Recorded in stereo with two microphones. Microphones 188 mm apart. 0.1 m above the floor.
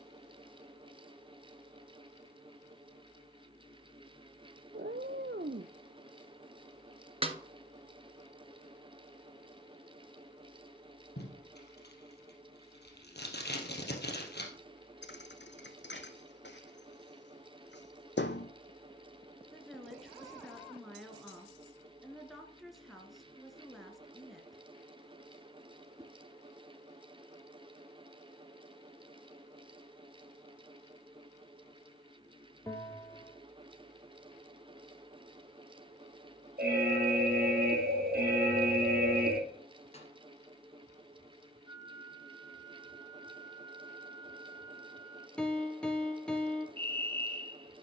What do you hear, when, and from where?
4.7 s a cat meowing: 60° right (ahead or behind), 0.5 m
7.2 s a snare drum: 30° right (ahead or behind), 0.7 m
11.2 s tape being pulled: 65° left (ahead or behind), 2.5 m
15.0 s a thud: 70° left (ahead or behind), 1.0 m
19.5 s a woman speaking: centre (ahead or behind), 1.6 m
26.0 s a whoosh: 20° right (ahead or behind), 0.6 m
32.7 s a bell: 15° left (ahead or behind), 1.1 m
36.6 s an alarm: 55° right (ahead or behind), 3 m
39.9 s a snare drum: 35° left (ahead or behind), 2.5 m
41.7 s a flute: 75° left (ahead or behind), 2.5 m
45.4 s a piano: 5° left (ahead or behind), 1.0 m
46.8 s a fire alarm: 60° left (ahead or behind), 3.5 m